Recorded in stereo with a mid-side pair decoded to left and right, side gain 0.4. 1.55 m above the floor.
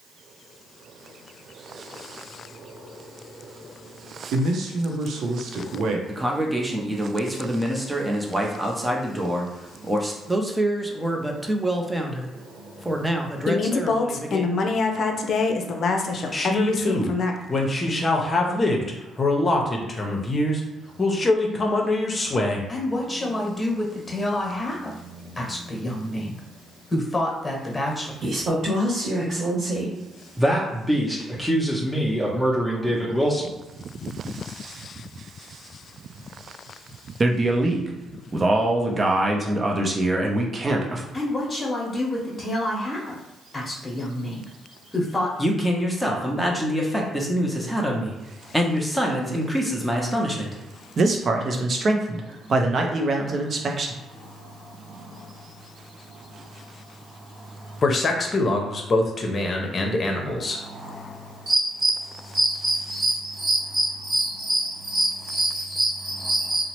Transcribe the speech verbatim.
In this universalistic way, the congregation either waits for the minister and his wife outside the door, or... Those fears were but too well founded. For now, the dread ceremony bolts, and the money I've had today is the last I shall she ever receive too, from that. When she shall have lived her allotted term of years, will surely come under your sway. And what shall I do with the tale I have? Asked the young Ming, who thought that the bachelor... He spoke to us, Your Excellency. That beast accuses me of murdering David Wilson. There'd be a leak with all the guides and others here, and we can't... And what shall I do with the tale I have? Asked the young Ming, who thought... You can yourself imagine the effect this news has had on me, and your silence increases my astonishment. This part has been strengthened by the nightly rounds of inspection. Where sex belongs both to man and animals,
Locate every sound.
4.3 s a man speaking: 70° right, 0.6 m
6.1 s a man speaking: 10° right, 0.7 m
10.3 s a man speaking: 10° right, 0.6 m
13.5 s a woman speaking: 60° left, 0.5 m
16.3 s a man speaking: 35° left, 0.7 m
22.7 s a woman speaking: 15° left, 1.1 m
28.2 s a woman speaking: 45° right, 1.3 m
30.4 s a man speaking: 5° left, 0.8 m
37.2 s a man speaking: 30° right, 0.7 m
41.1 s a woman speaking: 20° left, 1.0 m
45.4 s a man speaking: 5° right, 0.8 m
51.0 s a man speaking: 50° right, 0.6 m
57.8 s a man speaking: 40° left, 0.7 m
61.5 s a bird: 35° right, 1.4 m